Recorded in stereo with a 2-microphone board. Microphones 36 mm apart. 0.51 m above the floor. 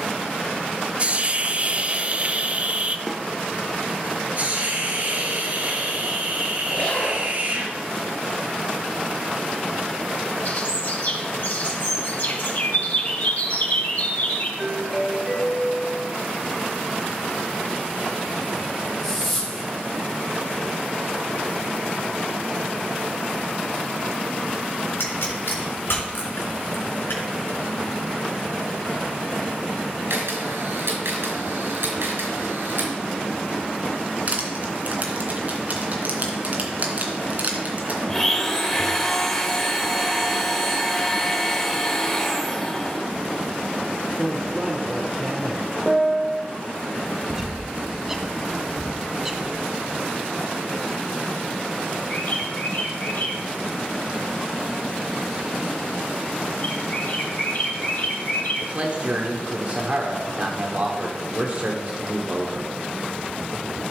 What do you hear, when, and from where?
1.0 s a hiss: 35° right (ahead or behind), 0.6 m
3.1 s a snare drum: centre (ahead or behind), 0.8 m
4.4 s a hiss: 40° right (ahead or behind), 2.5 m
6.7 s a zipper: 35° left (ahead or behind), 4 m
10.4 s a bird: 55° left (ahead or behind), 1.8 m
14.6 s a doorbell: 5° right (ahead or behind), 1.4 m
19.0 s a whoosh: centre (ahead or behind), 3.5 m
25.0 s a pop: 70° left (ahead or behind), 3.5 m
30.1 s a camera shutter: 85° right, 3.5 m
34.3 s crushing: 45° right (ahead or behind), 2.5 m
38.1 s a blender: 10° left (ahead or behind), 1.7 m
44.2 s a woman speaking: 10° right (ahead or behind), 1.1 m
45.9 s a piano: 5° right (ahead or behind), 0.6 m
47.3 s a bird: 10° right (ahead or behind), 0.9 m
52.1 s a bird: 65° left (ahead or behind), 3 m
58.7 s a man speaking: 35° right (ahead or behind), 1.4 m